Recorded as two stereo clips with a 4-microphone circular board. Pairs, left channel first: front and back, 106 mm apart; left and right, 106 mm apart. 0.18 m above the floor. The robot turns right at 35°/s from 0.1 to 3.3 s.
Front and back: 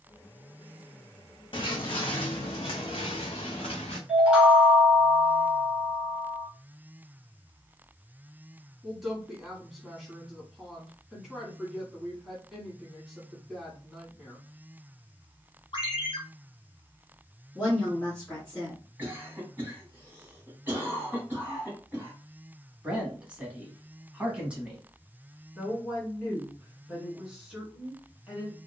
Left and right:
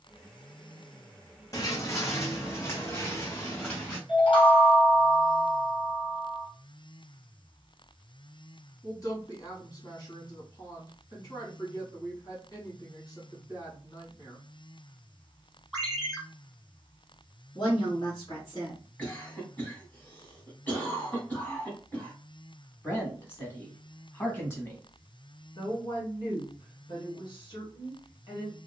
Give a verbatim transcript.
We'll dump the Atom Smasher into the pond and try to forget that we've had anything except a bad nightmare. One young muskrat said. Friend, said he, hearken to me. No one knew, but it was certain and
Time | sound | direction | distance
1.5 | footsteps | 35° left | 0.9 m
4.1 | a chime | 100° left | 1.4 m
8.8 | a woman speaking | 95° left | 1.4 m
15.7 | a ringtone | 10° left | 1.4 m
17.6 | a woman speaking | 70° left | 1.8 m
19.0 | a cough | 140° left | 1.6 m
22.8 | a man speaking | 120° left | 1.1 m
25.6 | a woman speaking | 105° left | 1.6 m